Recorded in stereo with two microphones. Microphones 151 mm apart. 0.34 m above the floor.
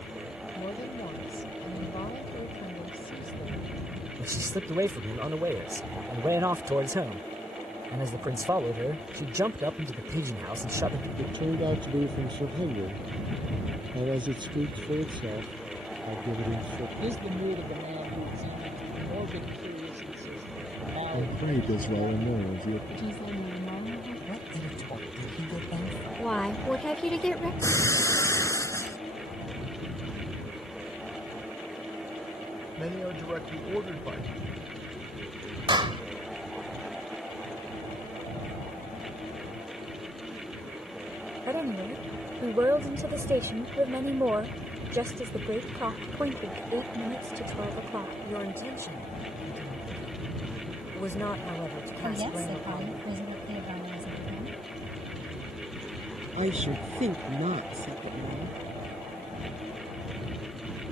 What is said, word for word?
More than once, an involuntary tremble seized them. But she slipped away from him unawares, and ran off towards home. And as the prince followed her, she jumped up into the pigeon house and shut it. It turned out to be from Sir Henry, and as it speaks for itself, I'll give it instructions. Is the mood of the man who examines morbid curiosities about... And pray does well in more of you. What little talk did he get in for? Why, what have you to get rid of? Many are directly ordered by him. At any rate, we whirled into the station with many more, just as the great clock pointed eight minutes to twelve o'clock. Your intention was not, however, to pass blame oh, yes, upon President Theobald was at home. I should think not, said the man.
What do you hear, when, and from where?
0.6 s a woman speaking: 35° left (ahead or behind)
4.2 s a man speaking: 20° right (ahead or behind)
11.2 s a man speaking: 30° right (ahead or behind)
17.0 s a woman speaking: 45° right (ahead or behind)
21.1 s a man speaking: 65° left (ahead or behind)
22.9 s a woman speaking: 40° left (ahead or behind)
24.3 s a man speaking: 30° left (ahead or behind)
26.2 s a woman speaking: 5° left (ahead or behind)
27.6 s breaking glass: 20° left (ahead or behind)
32.8 s a man speaking: 5° right (ahead or behind)
35.7 s a clap: 35° right (ahead or behind)
41.5 s a woman speaking: 20° right (ahead or behind)
48.2 s a woman speaking: 15° left (ahead or behind)
52.0 s a woman speaking: 35° right (ahead or behind)
56.4 s a woman speaking: 50° right (ahead or behind)